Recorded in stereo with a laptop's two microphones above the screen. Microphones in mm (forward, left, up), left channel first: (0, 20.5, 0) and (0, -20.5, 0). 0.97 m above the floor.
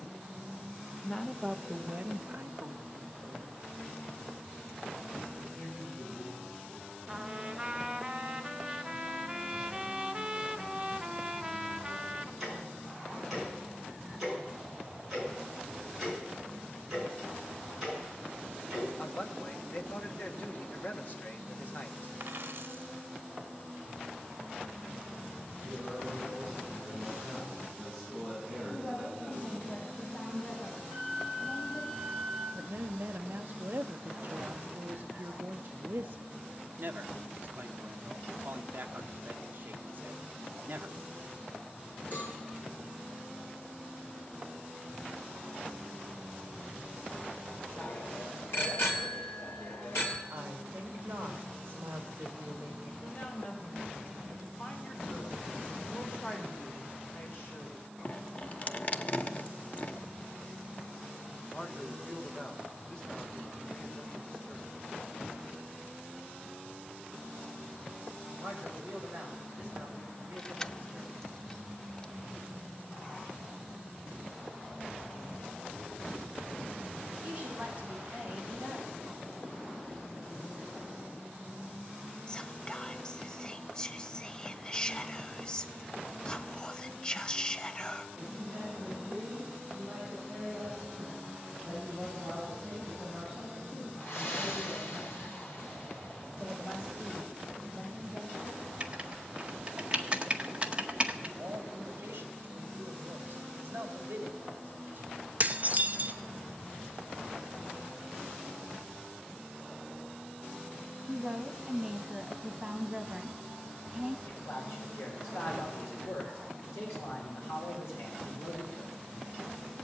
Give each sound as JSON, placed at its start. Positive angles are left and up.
{"t": 1.0, "sound": "a woman speaking", "side_deg": 20, "distance_m": 0.6}
{"t": 5.4, "sound": "a man speaking", "side_deg": 5, "distance_m": 7.0}
{"t": 7.1, "sound": "a trumpet", "side_deg": -15, "distance_m": 0.6}
{"t": 12.4, "sound": "ticking", "side_deg": 0, "distance_m": 6.0}
{"t": 19.0, "sound": "a man speaking", "side_deg": 45, "distance_m": 1.1}
{"t": 22.2, "sound": "a dropped coin", "side_deg": -65, "distance_m": 0.9}
{"t": 25.6, "sound": "a man speaking", "side_deg": 5, "distance_m": 9.0}
{"t": 28.7, "sound": "a woman speaking", "side_deg": 40, "distance_m": 3.5}
{"t": 30.9, "sound": "a flute", "side_deg": 10, "distance_m": 9.0}
{"t": 32.5, "sound": "a woman speaking", "side_deg": -60, "distance_m": 0.5}
{"t": 36.8, "sound": "a man speaking", "side_deg": -50, "distance_m": 0.9}
{"t": 42.1, "sound": "a cowbell", "side_deg": 45, "distance_m": 3.5}
{"t": 47.8, "sound": "a bicycle bell", "side_deg": 70, "distance_m": 2.5}
{"t": 50.3, "sound": "a woman speaking", "side_deg": -50, "distance_m": 3.0}
{"t": 53.0, "sound": "a woman speaking", "side_deg": 50, "distance_m": 3.0}
{"t": 58.0, "sound": "dripping", "side_deg": 40, "distance_m": 0.9}
{"t": 61.5, "sound": "a man speaking", "side_deg": 25, "distance_m": 1.0}
{"t": 68.4, "sound": "a man speaking", "side_deg": -25, "distance_m": 3.5}
{"t": 70.4, "sound": "keys jangling", "side_deg": 15, "distance_m": 0.6}
{"t": 77.2, "sound": "a woman speaking", "side_deg": -30, "distance_m": 2.5}
{"t": 82.3, "sound": "whispering", "side_deg": 20, "distance_m": 1.1}
{"t": 88.2, "sound": "a woman speaking", "side_deg": 20, "distance_m": 7.0}
{"t": 94.0, "sound": "breathing", "side_deg": 65, "distance_m": 1.9}
{"t": 96.4, "sound": "a woman speaking", "side_deg": 35, "distance_m": 4.5}
{"t": 98.8, "sound": "writing", "side_deg": -25, "distance_m": 0.8}
{"t": 101.4, "sound": "a man speaking", "side_deg": -55, "distance_m": 2.5}
{"t": 105.4, "sound": "dishes clattering", "side_deg": -40, "distance_m": 0.6}
{"t": 111.1, "sound": "a woman speaking", "side_deg": -15, "distance_m": 1.0}
{"t": 114.3, "sound": "a man speaking", "side_deg": 60, "distance_m": 3.5}